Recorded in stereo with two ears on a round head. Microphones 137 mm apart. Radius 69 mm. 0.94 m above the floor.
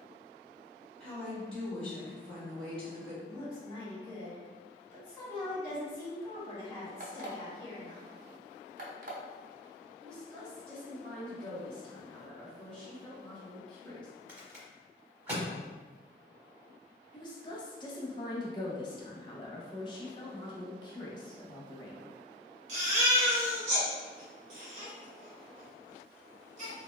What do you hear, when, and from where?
1.0 s a woman speaking: 5° left (ahead or behind), 1.8 m
3.3 s a woman speaking: 25° left (ahead or behind), 1.5 m
7.0 s an alarm clock: 60° right (ahead or behind), 0.7 m
10.0 s a woman speaking: 10° left (ahead or behind), 1.7 m
14.3 s a rattle: 15° right (ahead or behind), 0.9 m
17.1 s a woman speaking: 30° left (ahead or behind), 0.7 m
22.7 s a baby crying: 50° right (ahead or behind), 1.3 m